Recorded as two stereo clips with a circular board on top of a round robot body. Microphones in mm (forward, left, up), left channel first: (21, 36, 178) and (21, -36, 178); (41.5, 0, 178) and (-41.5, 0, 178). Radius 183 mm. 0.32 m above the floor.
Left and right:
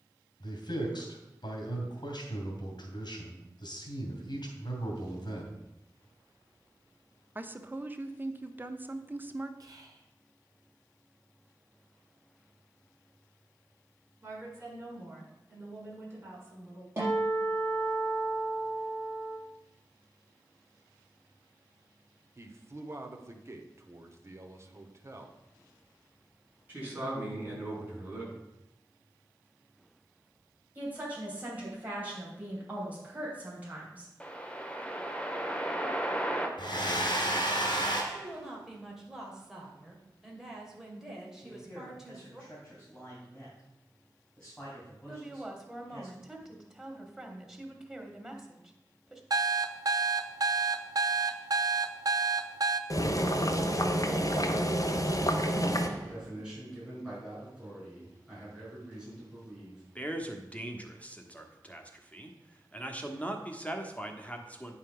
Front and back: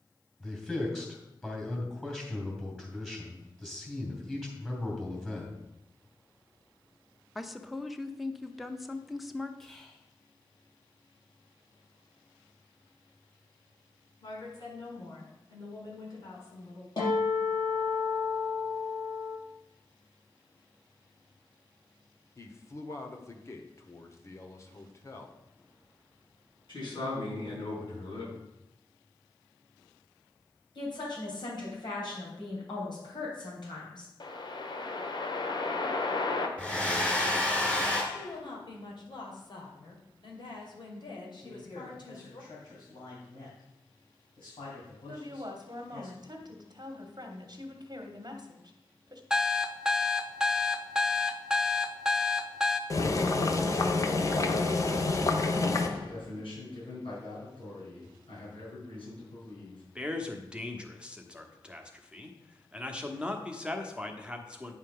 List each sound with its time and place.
0.4 s a man speaking: 75° left, 2.5 m
7.3 s a woman speaking: 95° right, 1.0 m
9.6 s whispering: 85° right, 2.5 m
14.2 s a woman speaking: 35° right, 5.5 m
17.0 s a guitar: 30° right, 5 m
22.4 s a man speaking: 45° right, 1.3 m
26.7 s a man speaking: 25° right, 5 m
30.8 s a woman speaking: 25° right, 3 m
34.2 s a whoosh: 15° left, 1.3 m
36.6 s a hair dryer: 80° left, 2 m
38.1 s a woman speaking: 5° right, 2.5 m
41.4 s a man speaking: 15° left, 3 m
45.1 s a woman speaking: 160° right, 1.6 m
49.3 s an alarm clock: 100° right, 0.7 m
52.9 s boiling: 50° left, 0.9 m
56.0 s a man speaking: 10° right, 5.5 m
60.0 s a man speaking: 125° left, 1.4 m